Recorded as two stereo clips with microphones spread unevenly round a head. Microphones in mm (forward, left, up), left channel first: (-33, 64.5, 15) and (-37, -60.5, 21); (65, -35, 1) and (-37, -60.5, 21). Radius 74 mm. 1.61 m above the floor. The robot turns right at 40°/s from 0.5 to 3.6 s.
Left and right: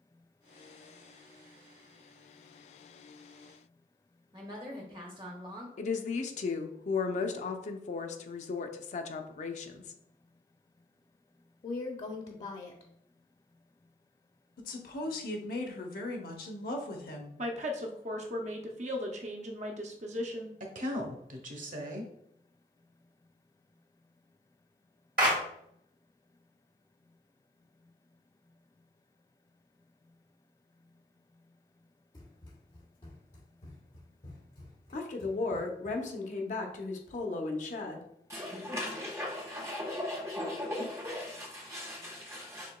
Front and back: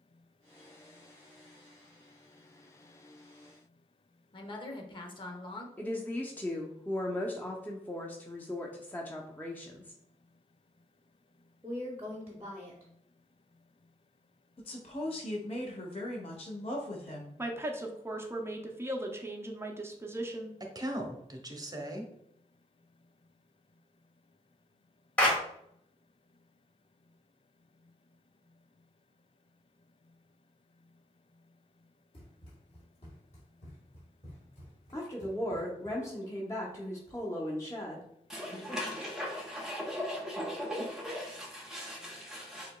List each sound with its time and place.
4.3 s a woman speaking: 30° right, 1.0 m
5.8 s a woman speaking: 100° left, 0.5 m
11.6 s a woman speaking: 130° left, 0.6 m
14.6 s a woman speaking: 65° left, 0.8 m
17.4 s a woman speaking: 110° right, 0.6 m
20.6 s a woman speaking: 110° right, 1.0 m
25.2 s a clap: 70° right, 1.6 m
32.1 s running footsteps: 40° left, 2.0 m; by 35.9 s 60° left, 4 m
34.9 s a woman speaking: 90° left, 0.8 m
38.3 s dishes clattering: 115° right, 0.9 m